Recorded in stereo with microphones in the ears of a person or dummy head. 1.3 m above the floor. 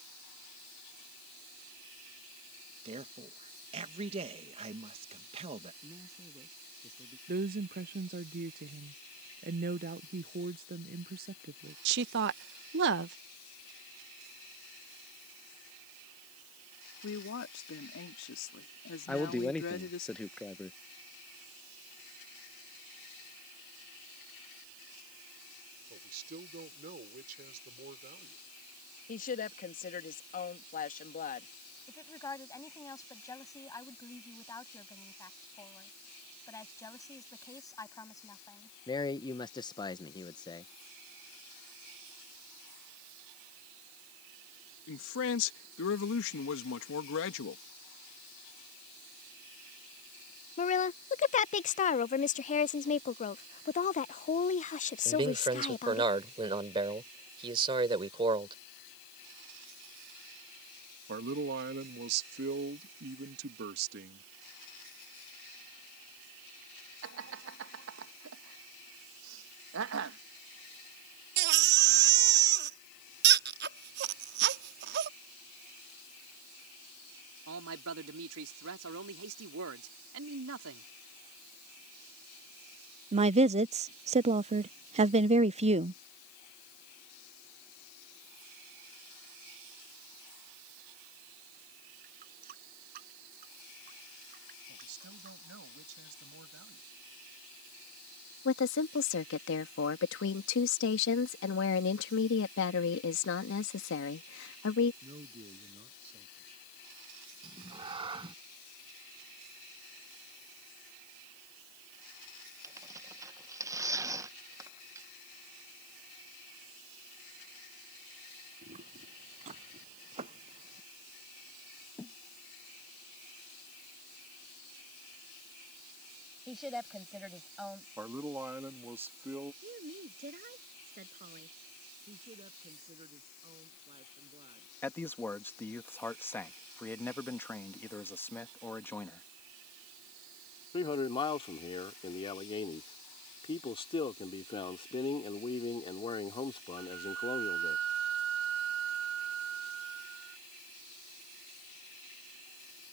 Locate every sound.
2.9 s a woman speaking: 30° right (ahead or behind)
5.8 s a man speaking: 20° right (ahead or behind)
7.3 s a woman speaking: 45° right (ahead or behind)
11.8 s a woman speaking: 60° right (ahead or behind)
17.0 s a woman speaking: 65° left (ahead or behind)
19.1 s a man speaking: 5° left (ahead or behind)
25.9 s a man speaking: 50° right (ahead or behind)
29.1 s a woman speaking: 40° left (ahead or behind)
31.9 s a woman speaking: 15° left (ahead or behind)
38.9 s a man speaking: 20° left (ahead or behind)
44.9 s a man speaking: 80° left
50.6 s a woman speaking: 35° left (ahead or behind)
55.0 s a man speaking: 25° right (ahead or behind)
61.1 s a man speaking: 55° right (ahead or behind)
67.0 s laughter: 70° right (ahead or behind)
71.4 s a baby crying: 55° right (ahead or behind)
77.5 s a man speaking: 85° right
83.1 s a woman speaking: 35° right (ahead or behind)
92.0 s a running tap: 50° right (ahead or behind)
94.7 s a man speaking: 80° right
98.5 s a woman speaking: 65° left (ahead or behind)
105.0 s a man speaking: 30° right (ahead or behind)
107.4 s a cat meowing: 25° right (ahead or behind)
112.6 s tearing paper: 15° right (ahead or behind)
118.6 s footsteps: 40° right (ahead or behind); by 120.8 s 35° right (ahead or behind)
122.0 s a thud: 10° left (ahead or behind)
126.5 s a woman speaking: centre (ahead or behind)
128.0 s a man speaking: 10° right (ahead or behind)
129.6 s a woman speaking: 45° right (ahead or behind)
132.1 s a woman speaking: 35° right (ahead or behind)
134.8 s a man speaking: 10° left (ahead or behind)
140.7 s a man speaking: 25° left (ahead or behind)
146.8 s a flute: 80° right